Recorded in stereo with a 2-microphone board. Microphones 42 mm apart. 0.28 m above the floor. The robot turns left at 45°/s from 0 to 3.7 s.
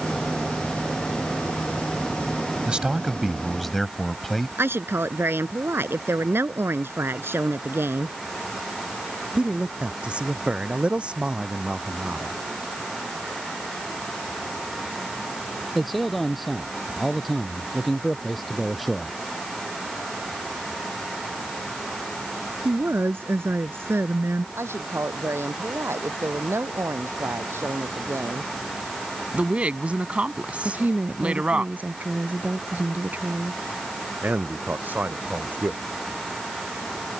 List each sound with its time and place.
2.7 s a man speaking: 140° right; by 4.5 s 175° left
4.6 s a woman speaking: 65° right (ahead or behind)
9.3 s a man speaking: 25° right (ahead or behind)
15.8 s a man speaking: centre (ahead or behind)
22.6 s a woman speaking: 60° right (ahead or behind)
24.6 s a woman speaking: 80° right
29.3 s a woman speaking: 30° right (ahead or behind)
30.6 s a woman speaking: 40° right (ahead or behind)
34.2 s a man speaking: 45° right (ahead or behind)